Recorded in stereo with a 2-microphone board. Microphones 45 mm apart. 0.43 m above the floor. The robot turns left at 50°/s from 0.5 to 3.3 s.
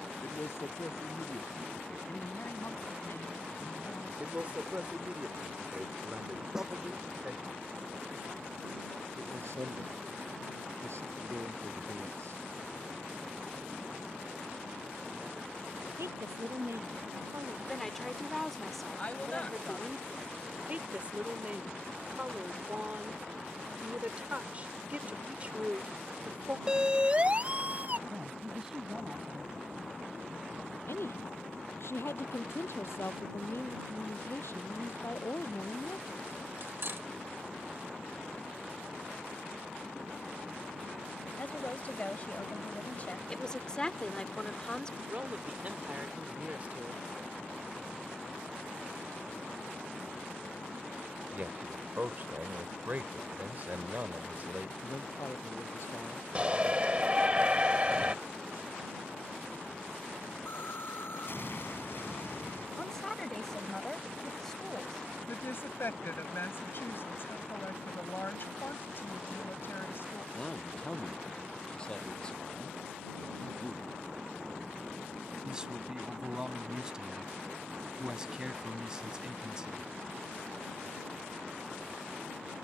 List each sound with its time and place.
0.2 s a man speaking: 110° left; by 2.0 s 35° left
2.1 s a man speaking: 145° left; by 4.1 s 85° left
4.2 s a man speaking: 30° right (ahead or behind)
6.5 s a snare drum: 10° right (ahead or behind)
9.2 s a man speaking: 80° right
16.0 s a woman speaking: 85° right
17.7 s a woman speaking: 5° left (ahead or behind)
19.0 s a woman speaking: 30° left (ahead or behind)
20.7 s a woman speaking: 35° right (ahead or behind)
26.7 s a siren: 20° right (ahead or behind); by 28.0 s 40° right (ahead or behind)
28.1 s a woman speaking: 15° right (ahead or behind)
30.9 s a woman speaking: 70° left (ahead or behind)
36.6 s cutlery clinking: 60° right (ahead or behind)
41.4 s a woman speaking: 35° left (ahead or behind)
43.3 s a woman speaking: 20° left (ahead or behind)
45.1 s a man speaking: 35° right (ahead or behind)
51.3 s a man speaking: 45° right (ahead or behind)
54.8 s a man speaking: 70° left (ahead or behind)
56.4 s a shout: 30° right (ahead or behind)
60.5 s an explosion: 60° left (ahead or behind)
62.8 s a woman speaking: 10° left (ahead or behind)
65.3 s a woman speaking: 60° left (ahead or behind)
70.3 s a man speaking: 20° left (ahead or behind)
75.5 s a man speaking: 20° right (ahead or behind)